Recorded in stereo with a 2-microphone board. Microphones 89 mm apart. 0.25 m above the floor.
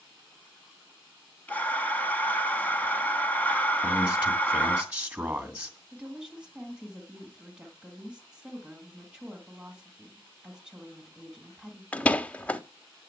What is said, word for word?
Hans took fast strides. The delicious fancies of youth reject the least savor of mature philosophy, as chilling and aging petty.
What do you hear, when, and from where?
1.5 s breathing: 15° left (ahead or behind), 1.3 m
3.8 s a man speaking: 10° right (ahead or behind), 2.5 m
5.9 s a woman speaking: 10° right (ahead or behind), 2.5 m
11.9 s a door slam: 15° left (ahead or behind), 0.6 m